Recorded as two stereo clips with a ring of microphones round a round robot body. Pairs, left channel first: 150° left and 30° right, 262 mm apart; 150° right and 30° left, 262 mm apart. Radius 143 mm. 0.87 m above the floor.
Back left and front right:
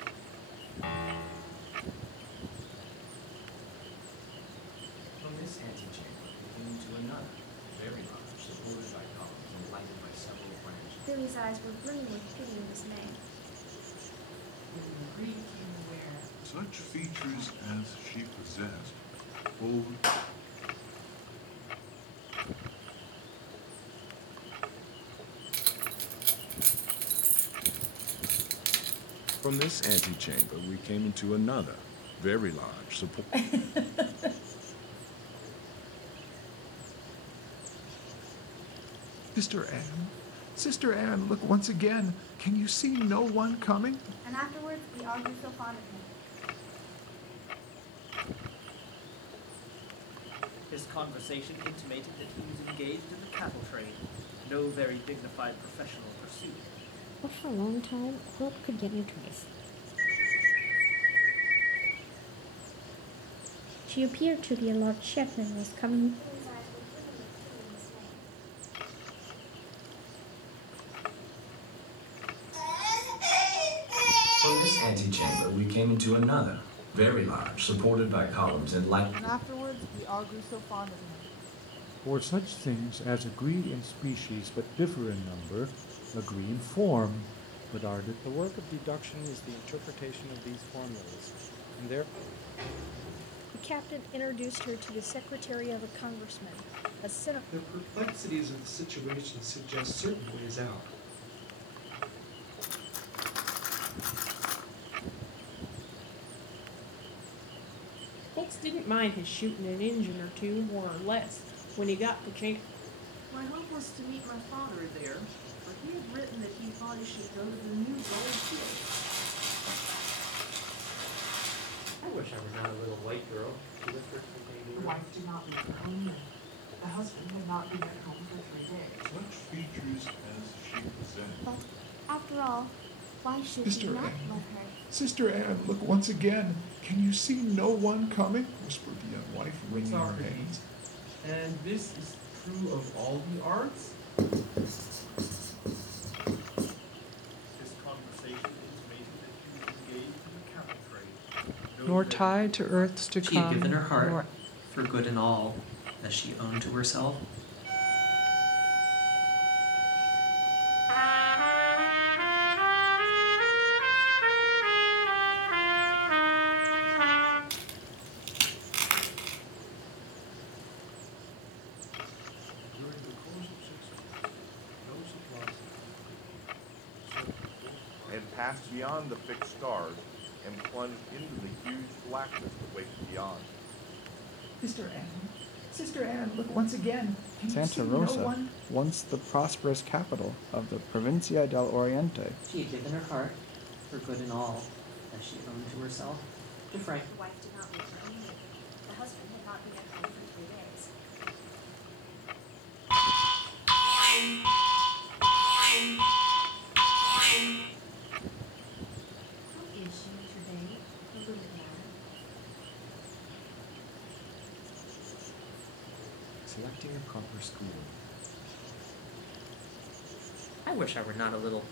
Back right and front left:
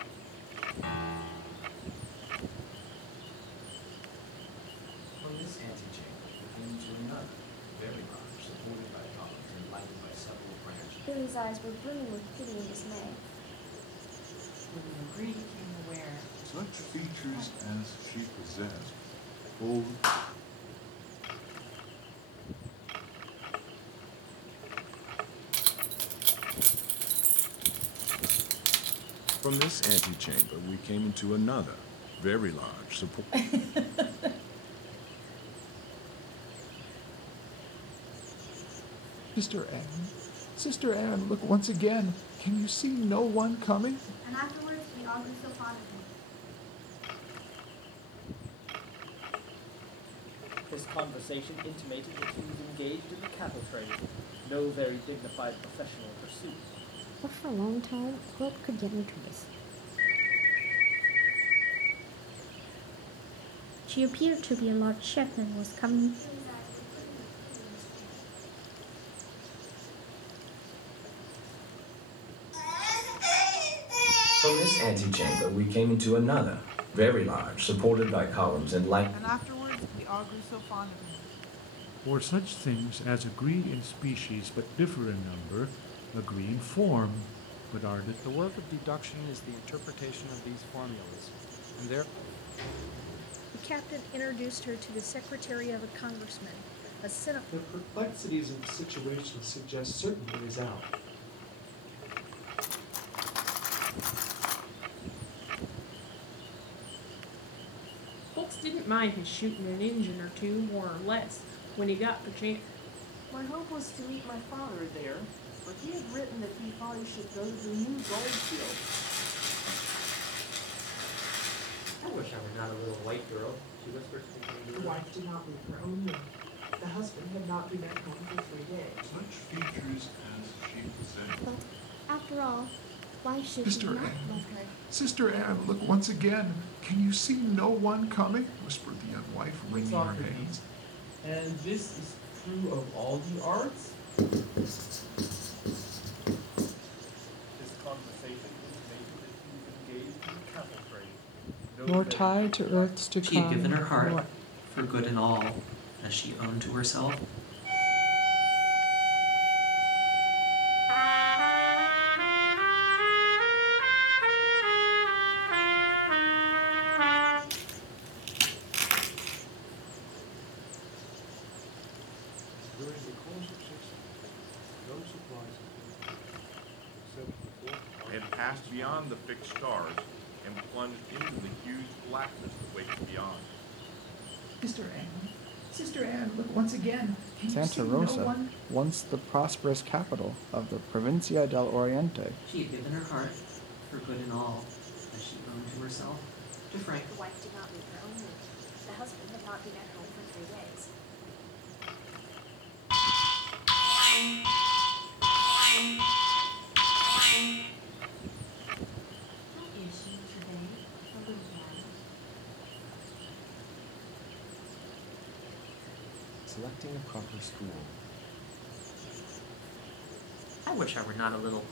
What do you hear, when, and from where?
0.8 s a piano: 175° left, 1.6 m
5.2 s a man speaking: 170° right, 4 m
11.1 s a woman speaking: 75° right, 1.8 m
14.7 s a woman speaking: 55° right, 2 m
16.4 s a man speaking: 135° left, 1.6 m
20.0 s a clap: 155° right, 1.1 m
25.5 s keys jangling: 25° left, 0.5 m
29.4 s a man speaking: 175° right, 0.6 m
33.3 s a giggle: 85° left, 0.7 m
39.4 s a man speaking: 140° left, 0.5 m
44.2 s a woman speaking: 115° right, 2.5 m
50.7 s a man speaking: 140° left, 1.5 m
57.2 s a woman speaking: 95° left, 0.5 m
60.0 s an alarm: 115° right, 4.5 m
63.9 s a woman speaking: 20° left, 0.6 m
66.2 s a woman speaking: 105° right, 6 m
72.5 s a baby crying: 100° right, 6.5 m
74.4 s a man speaking: 50° right, 4.5 m
79.1 s a woman speaking: 135° right, 1.0 m
82.0 s a man speaking: 135° right, 0.7 m
88.2 s a man speaking: 150° right, 0.5 m
92.1 s a sliding door: 110° right, 3 m
93.5 s a woman speaking: 165° right, 0.6 m
97.5 s a man speaking: 80° right, 3 m
102.6 s cutlery clinking: 165° right, 0.5 m
108.4 s a woman speaking: 165° right, 1.1 m
113.3 s a woman speaking: 70° right, 2 m
118.0 s crumpling: 100° right, 4 m
122.0 s a man speaking: 90° right, 2.5 m
124.8 s a woman speaking: 30° right, 3 m
129.0 s a man speaking: 145° right, 4 m
131.4 s a woman speaking: 20° right, 1.3 m
133.7 s a man speaking: 30° left, 1.3 m
139.8 s a man speaking: 85° right, 4 m
144.2 s writing: 110° right, 2 m
147.6 s a man speaking: 110° left, 3 m
151.9 s a woman speaking: 130° right, 0.9 m
153.2 s a man speaking: straight behind, 2 m
157.7 s a violin: 40° right, 1.6 m
160.9 s a trumpet: 5° right, 1.3 m
167.5 s a crack: 35° right, 3 m
172.8 s a man speaking: 125° left, 3 m
178.1 s a man speaking: 45° left, 1.2 m
184.6 s a man speaking: 70° left, 1.4 m
187.5 s a man speaking: 90° left, 0.5 m
192.5 s a man speaking: 110° right, 1.9 m
197.1 s a woman speaking: 120° left, 2.5 m
202.9 s an alarm: 115° right, 3.5 m
209.6 s a woman speaking: 175° right, 1.4 m
216.5 s a man speaking: 135° left, 1.4 m
220.7 s a man speaking: 165° right, 1.6 m